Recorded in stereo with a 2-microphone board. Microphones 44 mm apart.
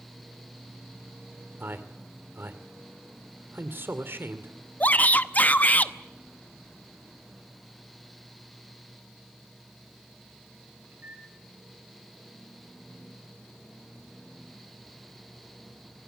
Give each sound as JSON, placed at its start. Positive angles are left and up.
{"t": 1.6, "sound": "a man speaking", "side_deg": -60, "distance_m": 2.5}
{"t": 4.8, "sound": "a shout", "side_deg": 40, "distance_m": 0.9}
{"t": 10.9, "sound": "a microwave", "side_deg": -60, "distance_m": 8.0}